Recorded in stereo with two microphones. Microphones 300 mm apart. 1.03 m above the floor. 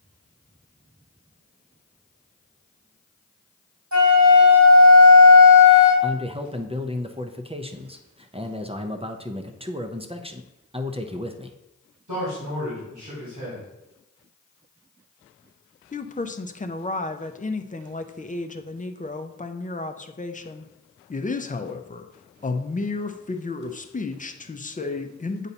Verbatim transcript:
I'm to help in building the fortifications, and as I am about to make a tour of inspection, I will take you with me. Thar snorted and shook his head. Few persons can arrive at anything like the age of a Negro by mere observation. It is, however, a mere figure of speech to say in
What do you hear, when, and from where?
3.9 s a flute: 70° right (ahead or behind), 2.0 m
6.0 s a man speaking: 20° right (ahead or behind), 0.5 m
12.1 s a man speaking: 75° right (ahead or behind), 3 m
15.9 s a woman speaking: 25° left (ahead or behind), 0.5 m
21.1 s a man speaking: 25° left (ahead or behind), 0.5 m